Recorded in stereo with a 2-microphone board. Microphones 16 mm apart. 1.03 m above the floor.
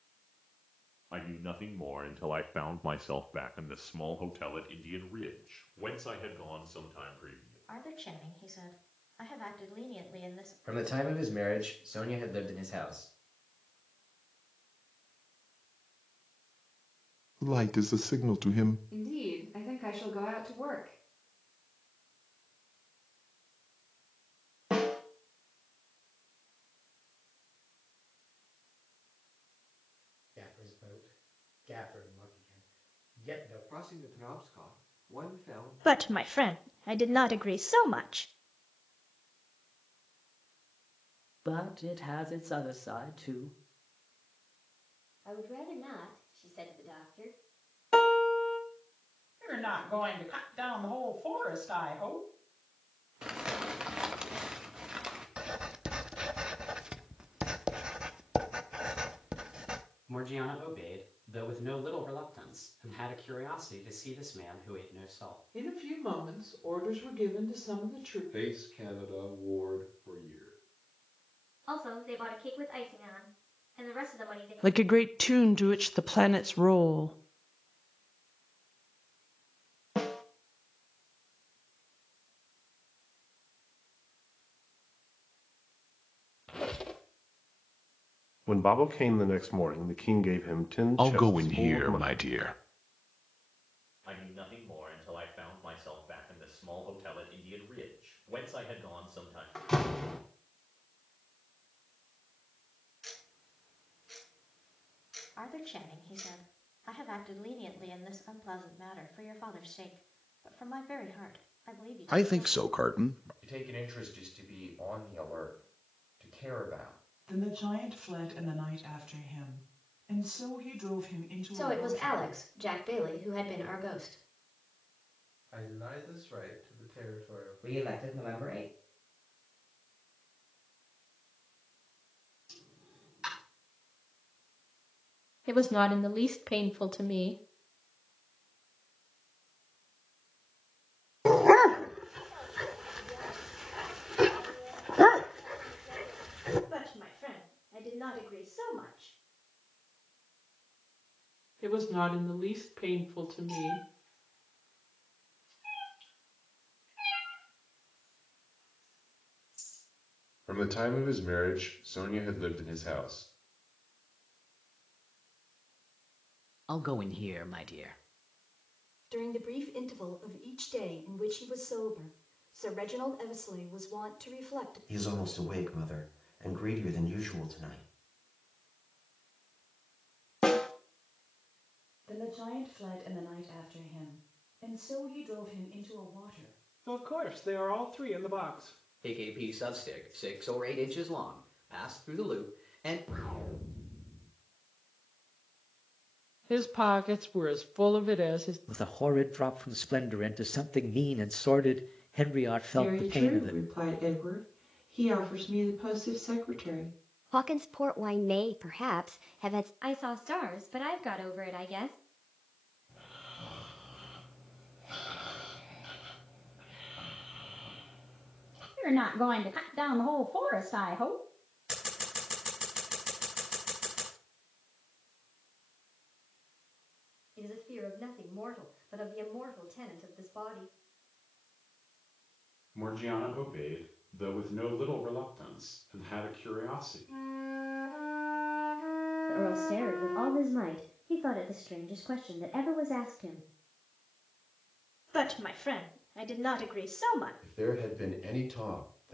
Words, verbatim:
I knew nothing more until I found myself back in the small hotel at Indian Ridge, whence I had gone some time previous. Arthur Channing, he said, I have acted leniently in this. From the time of his marriage, Sonia had lived in his house. Light is a signal to him. Indeed, I think I shall go out to work. Gaffer's boat. Gaffer and luck again. Yet though crossing the Penobscot, one found. But, my friend, I did not agree so much. But it has its other side, too. I would rather not, she said to the doctor. You're not going to cut down the whole forest, I hope. Morgiana obeyed, though with no little reluctance, and had a curiosity to see this man who ate no salt. In a few moments, orders were given to some of the troops. Base Canada ward for a year. Also, they bought a cake with icing on, and the rest of the money they... Like a great tune to which the planets roll. When Babo came the next morning, the king gave him ten I'll go in here, my dear. I knew nothing more until I found myself back in the small hotel at Indian Ridge, whence I had gone some time. Arthur Channing, he said, I have acted leniently in this unpleasant matter for your father's sake, but from my very heart, I believe you. I think so, Carton. To take an interest is to be on the alert, to care about. Then the giant fled in the night after him, and so he drove him into. So it was Alex, Jack Bailey, who had been our ghost. I deny this right to the territorial. Re-elected November eighth. It was not in the least painful to me. Not agree so much. It was not in the least painful to me. From the time of his marriage, Sonia had lived in his house. I'll go in here, my dear. During the brief interval of each day in which he was sober, Sir Reginald Eversley was wont to reflect. He is almost awake, Mother, and greedier than usual tonight. Then the giant fled in the night after him, and so he drove him into a water. Of course, they are all three in the box. Take a piece of stick, six or eight inches long, pass through the loop, and... His pockets were as full of it as his... With a horrid drop from splendor into something mean and sordid, Henriot felt Very the pain true, of it. Replied Edward. He offers me the post of secretary. Hawkins port wine may, perhaps, have had... I saw stars, but I've got over it, I guess. You're not going to cut down the whole forest, I hope. It is a fear of nothing mortal, but of the immortal tenant of this body. Morgiana obeyed, though with no little reluctance, and had a curiosity. The Earl stared with all his might. He thought it the strangest question that ever was asked him. But, my friend, I did not agree so much. If there had been any talk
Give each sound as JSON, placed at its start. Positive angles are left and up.
{"t": 1.1, "sound": "a man speaking", "side_deg": -60, "distance_m": 1.4}
{"t": 7.7, "sound": "a woman speaking", "side_deg": 30, "distance_m": 4.0}
{"t": 10.7, "sound": "a man speaking", "side_deg": -65, "distance_m": 4.0}
{"t": 17.4, "sound": "a man speaking", "side_deg": -15, "distance_m": 0.8}
{"t": 18.9, "sound": "a woman speaking", "side_deg": 20, "distance_m": 3.5}
{"t": 24.7, "sound": "a snare drum", "side_deg": -75, "distance_m": 4.0}
{"t": 30.4, "sound": "a man speaking", "side_deg": -85, "distance_m": 6.0}
{"t": 33.7, "sound": "a man speaking", "side_deg": -40, "distance_m": 6.5}
{"t": 35.9, "sound": "a woman speaking", "side_deg": -30, "distance_m": 0.7}
{"t": 41.5, "sound": "a man speaking", "side_deg": -15, "distance_m": 2.0}
{"t": 45.2, "sound": "a woman speaking", "side_deg": 5, "distance_m": 6.5}
{"t": 47.9, "sound": "a piano", "side_deg": 50, "distance_m": 3.0}
{"t": 49.4, "sound": "a woman speaking", "side_deg": -60, "distance_m": 7.5}
{"t": 53.2, "sound": "crumpling", "side_deg": -60, "distance_m": 1.9}
{"t": 55.4, "sound": "writing", "side_deg": -70, "distance_m": 0.8}
{"t": 60.1, "sound": "a man speaking", "side_deg": -20, "distance_m": 6.0}
{"t": 65.5, "sound": "a woman speaking", "side_deg": -45, "distance_m": 4.5}
{"t": 68.3, "sound": "a man speaking", "side_deg": -80, "distance_m": 8.0}
{"t": 71.7, "sound": "a woman speaking", "side_deg": -70, "distance_m": 8.0}
{"t": 74.6, "sound": "a woman speaking", "side_deg": 10, "distance_m": 0.6}
{"t": 80.0, "sound": "a snare drum", "side_deg": 10, "distance_m": 1.2}
{"t": 86.5, "sound": "a squeak", "side_deg": 45, "distance_m": 1.7}
{"t": 88.5, "sound": "a man speaking", "side_deg": 65, "distance_m": 1.0}
{"t": 91.0, "sound": "a man speaking", "side_deg": -35, "distance_m": 0.8}
{"t": 94.1, "sound": "a man speaking", "side_deg": -50, "distance_m": 4.5}
{"t": 99.5, "sound": "a door slam", "side_deg": 20, "distance_m": 2.5}
{"t": 103.0, "sound": "ticking", "side_deg": -5, "distance_m": 4.5}
{"t": 105.4, "sound": "a woman speaking", "side_deg": 35, "distance_m": 3.5}
{"t": 112.1, "sound": "a man speaking", "side_deg": -30, "distance_m": 0.6}
{"t": 113.4, "sound": "a man speaking", "side_deg": -60, "distance_m": 6.5}
{"t": 117.3, "sound": "a woman speaking", "side_deg": -60, "distance_m": 9.5}
{"t": 121.5, "sound": "a woman speaking", "side_deg": 15, "distance_m": 5.0}
{"t": 125.5, "sound": "a man speaking", "side_deg": -70, "distance_m": 6.5}
{"t": 127.6, "sound": "a man speaking", "side_deg": -75, "distance_m": 4.5}
{"t": 132.5, "sound": "a pop", "side_deg": -60, "distance_m": 9.5}
{"t": 135.5, "sound": "a woman speaking", "side_deg": 40, "distance_m": 1.5}
{"t": 141.2, "sound": "a dog barking", "side_deg": -30, "distance_m": 0.9}
{"t": 146.7, "sound": "a woman speaking", "side_deg": -10, "distance_m": 4.5}
{"t": 151.6, "sound": "a woman speaking", "side_deg": -5, "distance_m": 3.0}
{"t": 153.5, "sound": "a cat meowing", "side_deg": -25, "distance_m": 6.5}
{"t": 160.5, "sound": "a man speaking", "side_deg": 55, "distance_m": 2.5}
{"t": 166.7, "sound": "a man speaking", "side_deg": -45, "distance_m": 0.8}
{"t": 169.1, "sound": "a woman speaking", "side_deg": 30, "distance_m": 3.5}
{"t": 174.9, "sound": "a man speaking", "side_deg": 20, "distance_m": 4.0}
{"t": 180.4, "sound": "a snare drum", "side_deg": 45, "distance_m": 1.9}
{"t": 182.1, "sound": "a woman speaking", "side_deg": -65, "distance_m": 4.0}
{"t": 186.9, "sound": "a man speaking", "side_deg": 25, "distance_m": 2.5}
{"t": 189.0, "sound": "a man speaking", "side_deg": -50, "distance_m": 4.0}
{"t": 193.1, "sound": "an explosion", "side_deg": -50, "distance_m": 4.0}
{"t": 196.5, "sound": "a woman speaking", "side_deg": -50, "distance_m": 0.9}
{"t": 198.7, "sound": "a man speaking", "side_deg": 45, "distance_m": 0.8}
{"t": 202.8, "sound": "a woman speaking", "side_deg": -50, "distance_m": 9.5}
{"t": 207.3, "sound": "a woman speaking", "side_deg": -40, "distance_m": 0.5}
{"t": 209.8, "sound": "a woman speaking", "side_deg": -65, "distance_m": 1.8}
{"t": 212.9, "sound": "snoring", "side_deg": -45, "distance_m": 7.0}
{"t": 218.8, "sound": "a woman speaking", "side_deg": -70, "distance_m": 1.4}
{"t": 221.7, "sound": "scissors", "side_deg": -50, "distance_m": 7.0}
{"t": 227.4, "sound": "a woman speaking", "side_deg": -75, "distance_m": 5.0}
{"t": 232.8, "sound": "a man speaking", "side_deg": 10, "distance_m": 3.5}
{"t": 237.1, "sound": "a flute", "side_deg": 10, "distance_m": 6.0}
{"t": 239.3, "sound": "a woman speaking", "side_deg": -60, "distance_m": 2.0}
{"t": 245.1, "sound": "a woman speaking", "side_deg": 30, "distance_m": 2.5}
{"t": 247.4, "sound": "a man speaking", "side_deg": -35, "distance_m": 5.5}